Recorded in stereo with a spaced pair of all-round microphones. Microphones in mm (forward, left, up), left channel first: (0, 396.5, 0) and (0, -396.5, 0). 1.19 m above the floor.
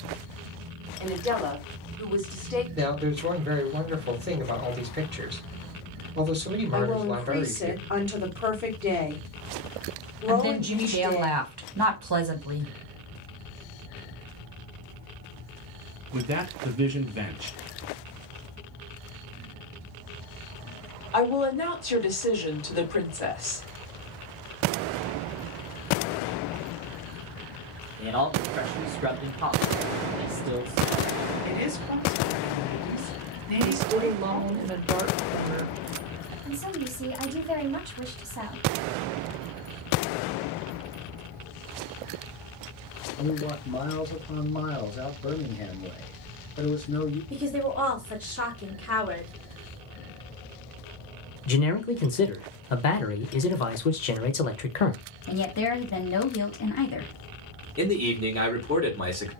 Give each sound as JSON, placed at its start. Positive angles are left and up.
{"t": 1.0, "sound": "a woman speaking", "side_deg": 45, "distance_m": 1.2}
{"t": 2.7, "sound": "a man speaking", "side_deg": -15, "distance_m": 1.3}
{"t": 6.7, "sound": "a woman speaking", "side_deg": -15, "distance_m": 1.2}
{"t": 10.3, "sound": "a woman speaking", "side_deg": -30, "distance_m": 0.8}
{"t": 16.1, "sound": "a man speaking", "side_deg": -30, "distance_m": 0.5}
{"t": 21.1, "sound": "a woman speaking", "side_deg": 40, "distance_m": 1.3}
{"t": 28.0, "sound": "a man speaking", "side_deg": -20, "distance_m": 0.7}
{"t": 31.4, "sound": "a woman speaking", "side_deg": 25, "distance_m": 1.4}
{"t": 33.6, "sound": "a woman speaking", "side_deg": -85, "distance_m": 0.7}
{"t": 36.5, "sound": "a woman speaking", "side_deg": -30, "distance_m": 1.0}
{"t": 43.2, "sound": "a man speaking", "side_deg": 40, "distance_m": 1.2}
{"t": 47.3, "sound": "a woman speaking", "side_deg": -20, "distance_m": 1.1}
{"t": 51.5, "sound": "a man speaking", "side_deg": 65, "distance_m": 0.8}
{"t": 55.3, "sound": "a woman speaking", "side_deg": 30, "distance_m": 0.5}
{"t": 57.8, "sound": "a man speaking", "side_deg": -20, "distance_m": 1.1}